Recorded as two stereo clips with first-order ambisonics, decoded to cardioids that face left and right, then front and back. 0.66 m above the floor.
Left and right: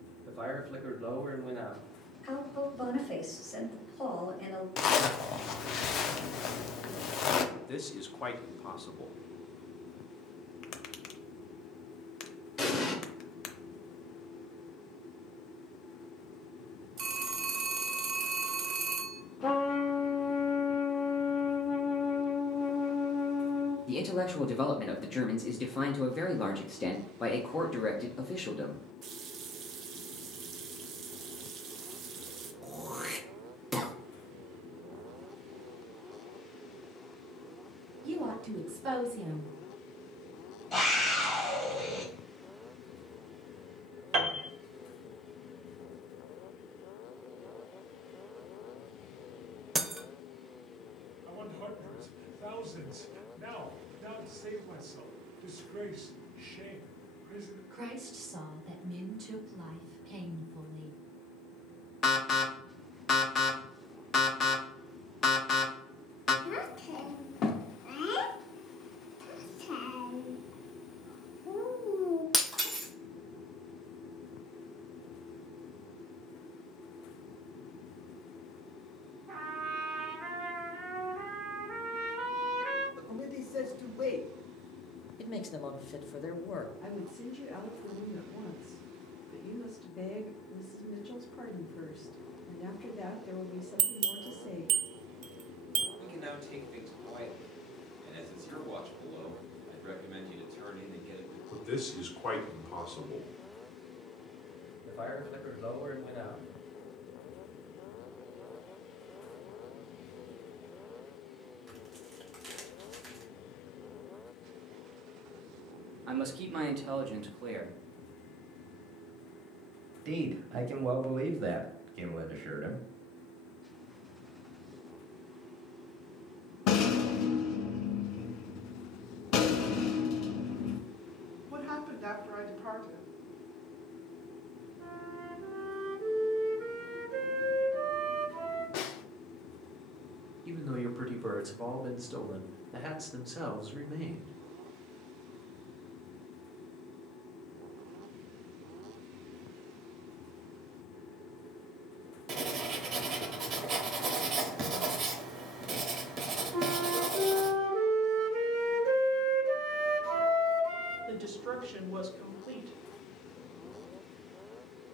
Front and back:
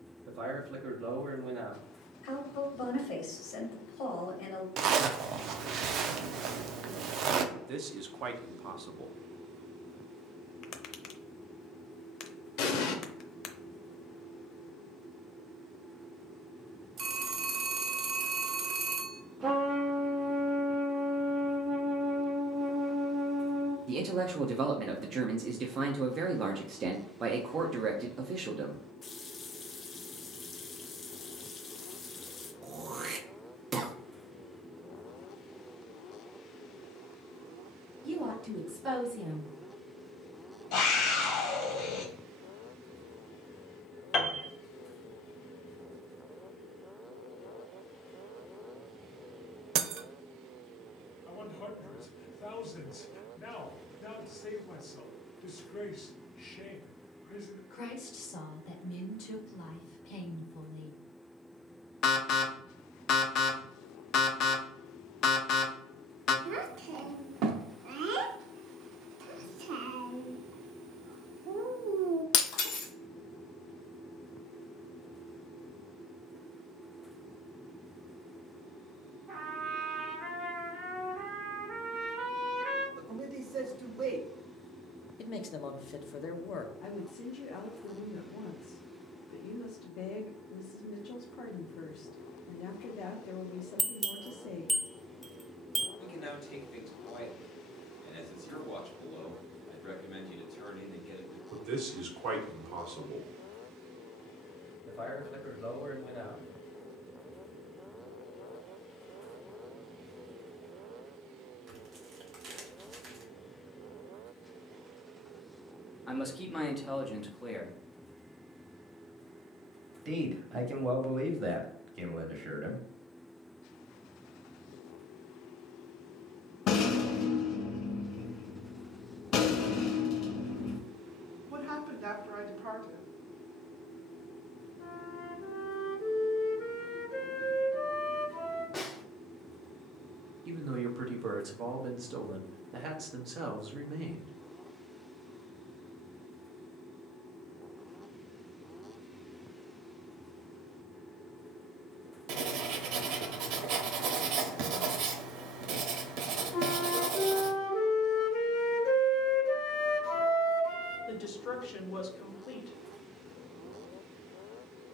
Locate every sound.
0.3 s a man speaking: 165° right, 1.0 m
2.2 s a woman speaking: 5° left, 2 m
4.8 s a zipper: 135° left, 0.6 m
7.5 s a man speaking: 150° left, 0.6 m
10.6 s tapping: 45° left, 0.6 m
12.6 s an explosion: 15° left, 1.0 m
17.0 s a phone ringing: 135° right, 1.0 m
19.4 s a trumpet: 135° left, 0.8 m
23.9 s a man speaking: 150° left, 0.6 m
29.0 s a running tap: 60° right, 0.6 m
32.6 s throat clearing: 170° right, 0.6 m
38.0 s a woman speaking: 120° right, 1.4 m
40.7 s a scream: 10° left, 1.9 m
44.1 s a piano: 50° right, 1.9 m
49.8 s breaking glass: 165° right, 0.6 m
51.3 s a man speaking: 60° right, 2 m
57.7 s a woman speaking: 30° right, 1.8 m
62.0 s an alarm: 30° left, 0.9 m
66.5 s a child speaking: 145° left, 0.8 m
72.3 s breaking glass: 5° left, 1.6 m
79.3 s a trumpet: 125° right, 1.2 m
83.0 s a man speaking: 125° left, 1.4 m
85.2 s a man speaking: 40° left, 0.7 m
86.8 s a woman speaking: 20° left, 0.7 m
93.8 s a bell: 105° right, 0.6 m
96.0 s a man speaking: 60° right, 2.0 m
101.5 s a man speaking: 150° left, 1.5 m
104.9 s a man speaking: 60° left, 1.5 m
111.7 s tearing paper: 155° right, 1.3 m
116.1 s a man speaking: 85° right, 0.9 m
120.0 s a man speaking: 125° right, 1.1 m
126.7 s a rattle: 50° left, 0.8 m
131.5 s a woman speaking: 155° right, 1.2 m
134.8 s a flute: 50° right, 1.4 m
138.7 s a snare drum: 85° left, 0.6 m
140.4 s a man speaking: 170° right, 1.0 m
152.3 s writing: 150° right, 0.8 m
156.5 s a flute: 50° right, 1.8 m
161.1 s a woman speaking: 40° right, 1.2 m